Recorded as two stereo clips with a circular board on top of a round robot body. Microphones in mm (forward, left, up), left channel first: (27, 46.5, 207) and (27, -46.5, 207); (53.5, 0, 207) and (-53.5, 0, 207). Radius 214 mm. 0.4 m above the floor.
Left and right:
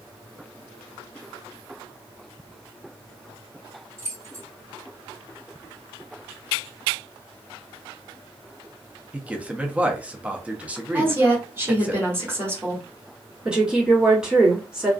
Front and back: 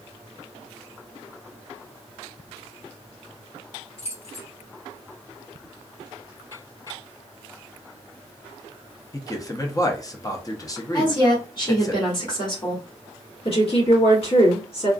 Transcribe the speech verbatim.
He gives them advice about their disagreements. As yet, she has been unsuccessful. But you keep your word true, said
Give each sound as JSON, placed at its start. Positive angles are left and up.
{"t": 4.0, "sound": "keys jangling", "azimuth_deg": -30, "distance_m": 1.3}
{"t": 9.1, "sound": "a man speaking", "azimuth_deg": -25, "distance_m": 0.8}
{"t": 10.9, "sound": "a woman speaking", "azimuth_deg": -30, "distance_m": 1.9}
{"t": 13.4, "sound": "a woman speaking", "azimuth_deg": -10, "distance_m": 1.9}